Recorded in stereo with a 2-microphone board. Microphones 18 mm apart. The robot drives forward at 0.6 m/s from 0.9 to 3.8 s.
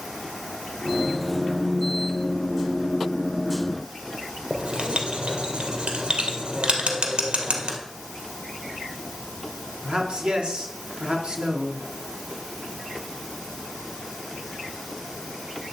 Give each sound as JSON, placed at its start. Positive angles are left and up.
{"t": 4.5, "sound": "writing", "side_deg": -85, "distance_m": 2.0}
{"t": 9.8, "sound": "a man speaking", "side_deg": -65, "distance_m": 2.5}